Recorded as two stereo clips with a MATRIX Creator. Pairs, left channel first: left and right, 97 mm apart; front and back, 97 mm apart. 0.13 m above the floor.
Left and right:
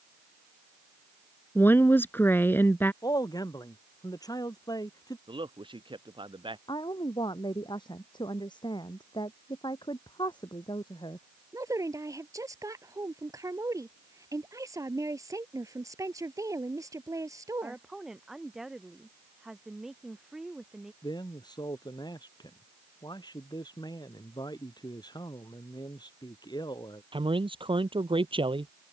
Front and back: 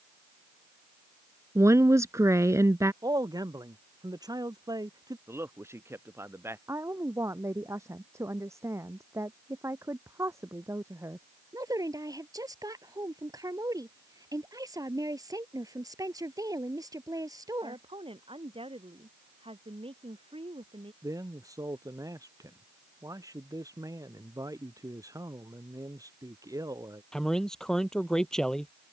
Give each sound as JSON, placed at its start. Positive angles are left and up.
{"t": 1.6, "sound": "a woman speaking", "azimuth_deg": 145}
{"t": 3.0, "sound": "a man speaking", "azimuth_deg": 135}
{"t": 5.3, "sound": "a man speaking", "azimuth_deg": -120}
{"t": 6.7, "sound": "a woman speaking", "azimuth_deg": 125}
{"t": 11.5, "sound": "a woman speaking", "azimuth_deg": -135}
{"t": 17.6, "sound": "a woman speaking", "azimuth_deg": -175}
{"t": 21.0, "sound": "a man speaking", "azimuth_deg": 130}
{"t": 27.1, "sound": "a man speaking", "azimuth_deg": -85}